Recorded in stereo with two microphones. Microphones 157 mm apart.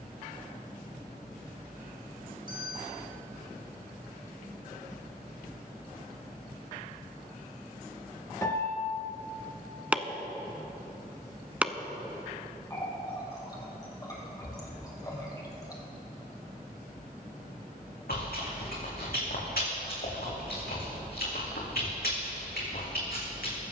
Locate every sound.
2.5 s a bell: 30° right (ahead or behind), 4 m
8.4 s a piano: 20° left (ahead or behind), 1.5 m
9.9 s chopping: 10° right (ahead or behind), 0.7 m
12.7 s a running tap: 25° left (ahead or behind), 3.5 m
18.1 s chewing: 70° left (ahead or behind), 4.5 m